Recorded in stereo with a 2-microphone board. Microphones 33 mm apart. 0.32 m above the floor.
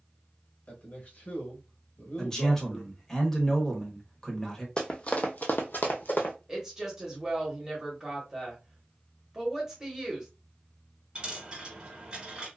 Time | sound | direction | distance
0.7 | a man speaking | 45° left (ahead or behind) | 1.1 m
2.2 | a man speaking | 15° left (ahead or behind) | 0.8 m
4.8 | running footsteps | 25° left (ahead or behind) | 0.8 m
6.5 | a woman speaking | 15° right (ahead or behind) | 1.3 m
11.2 | a dropped coin | 30° right (ahead or behind) | 1.0 m